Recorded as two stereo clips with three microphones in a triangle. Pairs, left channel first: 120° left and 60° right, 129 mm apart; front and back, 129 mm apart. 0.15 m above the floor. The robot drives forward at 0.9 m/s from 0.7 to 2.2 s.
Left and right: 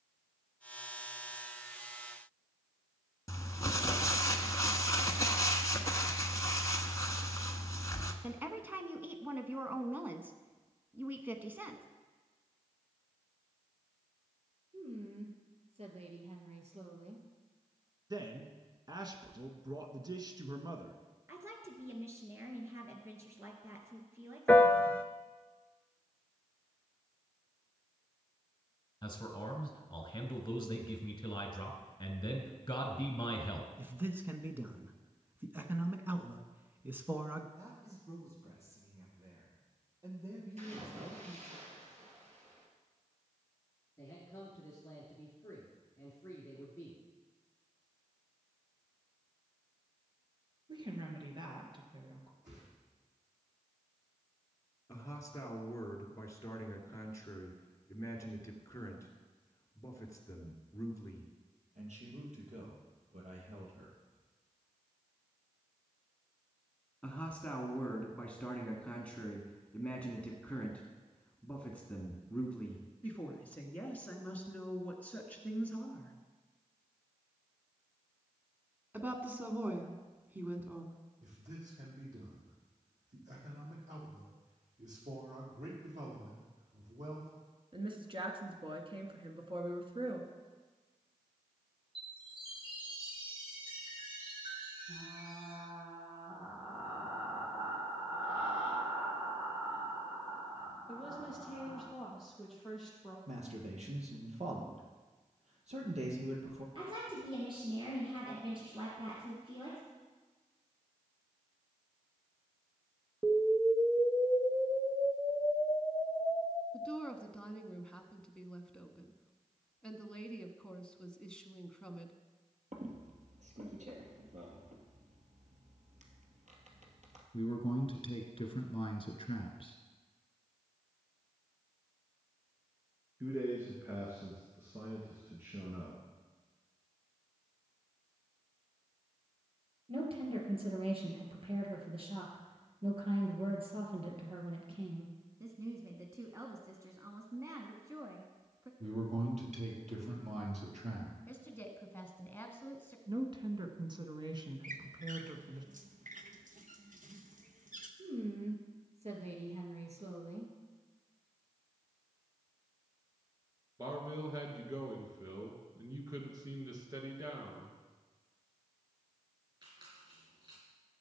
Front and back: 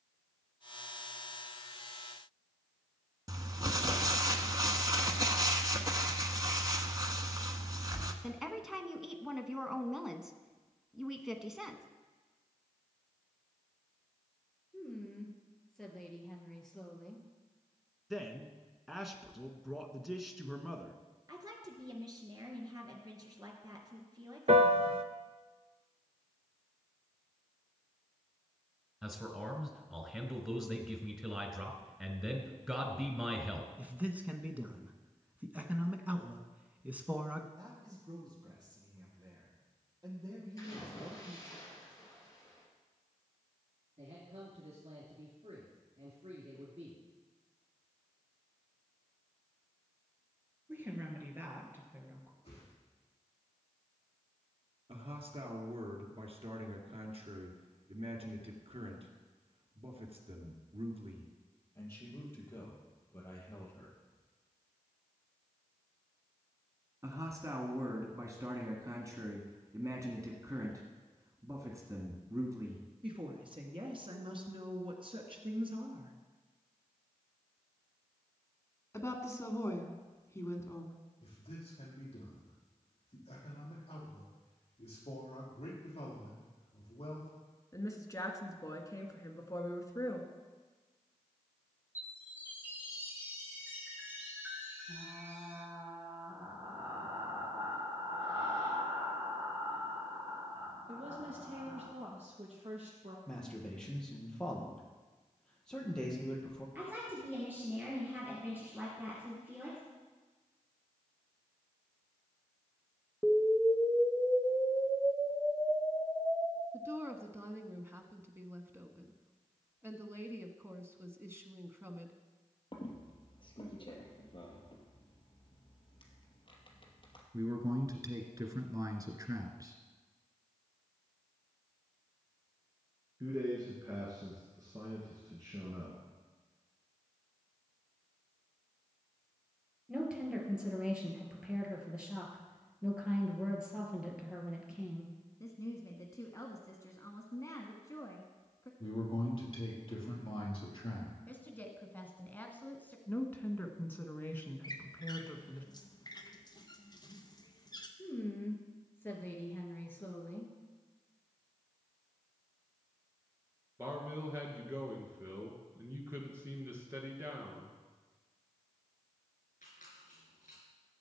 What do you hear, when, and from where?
3.3 s crumpling: 155° left, 0.8 m
8.2 s a woman speaking: 100° right, 1.0 m
14.7 s a woman speaking: 85° right, 2.5 m
18.1 s a man speaking: 90° right, 1.5 m
21.3 s a woman speaking: 125° right, 2.5 m
24.5 s a piano: 165° right, 0.7 m
29.0 s a man speaking: 110° left, 1.5 m
33.8 s a man speaking: 115° right, 1.2 m
37.6 s a man speaking: 125° right, 4.5 m
40.6 s a splash: 60° right, 3 m
44.0 s a man speaking: 175° right, 3 m
50.7 s a woman speaking: 110° right, 2.5 m
52.4 s a whoosh: 40° right, 5.5 m
54.9 s a man speaking: 175° left, 2.5 m
61.8 s a man speaking: 70° right, 4 m
67.0 s a man speaking: 175° right, 1.6 m
73.0 s a woman speaking: 165° right, 2 m
78.9 s a woman speaking: 10° right, 1.4 m
81.2 s a man speaking: 40° right, 5.5 m
87.7 s a woman speaking: 50° right, 1.8 m
92.0 s a chime: 105° right, 4 m
94.9 s frying: 130° right, 6 m
100.9 s a woman speaking: 150° right, 4.5 m
103.3 s a man speaking: 85° right, 3.5 m
106.8 s a woman speaking: 105° right, 3.5 m
113.2 s an explosion: 110° right, 1.5 m
116.7 s a woman speaking: 170° right, 1.0 m
122.7 s a squeak: 50° right, 2 m
127.3 s a man speaking: 135° left, 2 m
133.2 s a man speaking: 125° right, 2.5 m
139.9 s a woman speaking: 95° right, 3 m
145.4 s a woman speaking: 30° right, 1.1 m
148.8 s a man speaking: 45° right, 4.5 m
151.3 s a woman speaking: 60° left, 1.3 m
153.1 s a woman speaking: 65° right, 1.5 m
154.6 s a squeak: 60° right, 1.6 m
158.0 s a woman speaking: 70° right, 3 m
163.8 s a man speaking: 115° right, 2.5 m
169.6 s a squeak: 10° right, 5 m